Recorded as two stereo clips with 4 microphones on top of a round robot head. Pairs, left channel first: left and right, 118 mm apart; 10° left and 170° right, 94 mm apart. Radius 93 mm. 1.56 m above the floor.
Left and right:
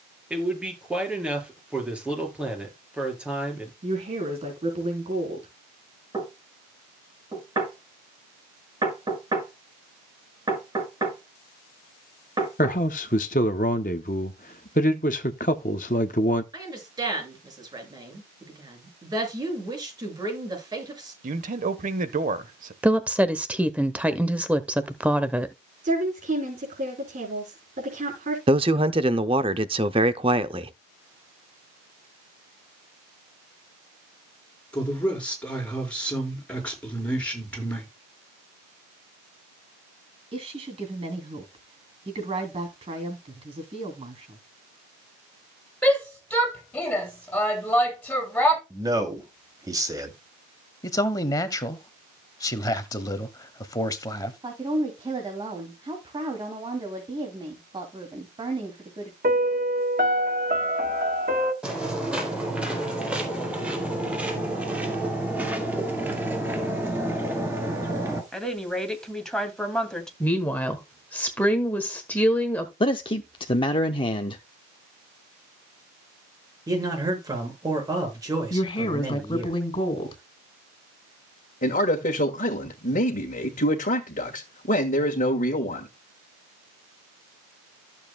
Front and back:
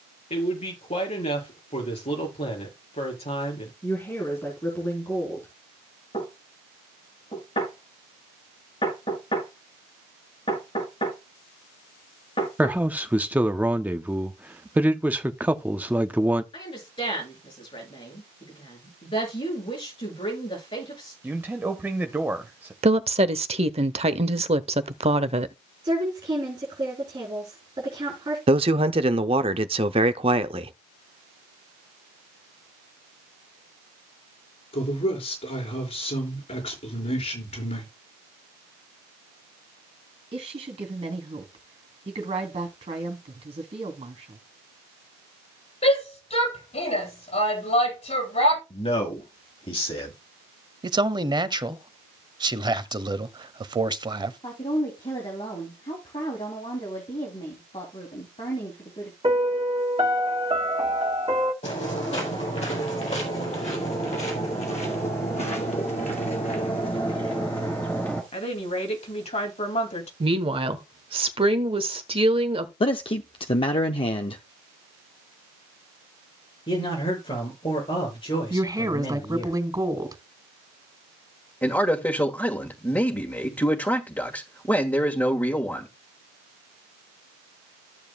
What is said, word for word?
It would be quite enough for this little planet for a time. And your hair is like rippling gold. Her house was still a rendezvous, but it was for couples like the one... I understand, Missus Redmayne, he began, that you wish to bring the fate of... You intend opening the door. Philip set his teeth and tightened his lips at the thought of it. Servants came in to clear the tables, but the Count hardly... Those who hunted in the water did so very quietly. For the rest, I have some explanation to make. If she should give him any hope, he could ride back triumphant as a field marshal. Mister Penis, I'd like to rap... No, he said. It's only natural. She laughed a little, a forced laugh. If I could only kill it alone, how proud Onoando would be of me, thought Reuben, burning for the good of... At any rate, it can be tried for a month or two. Meanwhile, Spring was stealing a... Let us keep to the matter in hand. He had not heard from or of Joyce. Your hair is like rippling gold. An artificial island may be made to attract ducks when there is no real one.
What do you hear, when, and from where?
0.3 s a man speaking: 10° right, 4.5 m
3.8 s a woman speaking: 55° right, 4 m
6.1 s knocking: 35° right, 6.5 m
12.6 s a man speaking: 120° left, 0.7 m
16.5 s a woman speaking: 35° right, 6.5 m
21.2 s a man speaking: 95° right, 1.2 m
22.8 s a woman speaking: 170° right, 0.9 m
25.8 s a woman speaking: 115° right, 4 m
28.5 s a man speaking: 140° right, 0.5 m
34.7 s a man speaking: 10° left, 5.5 m
40.3 s a woman speaking: 135° right, 3 m
45.8 s a shout: 10° left, 8.5 m
48.7 s a man speaking: 30° right, 2.5 m
50.8 s a man speaking: 150° left, 1.1 m
54.4 s a woman speaking: 40° right, 3 m
59.2 s a piano: 110° right, 1.0 m
61.6 s footsteps: 10° right, 4 m; by 68.2 s 55° right, 1.6 m
68.3 s a woman speaking: 5° left, 2.5 m
70.2 s a woman speaking: 170° left, 1.2 m
72.8 s a man speaking: 40° left, 0.7 m
76.7 s a man speaking: 30° right, 6.5 m
78.5 s a woman speaking: 140° left, 3 m
81.6 s a man speaking: 80° left, 1.5 m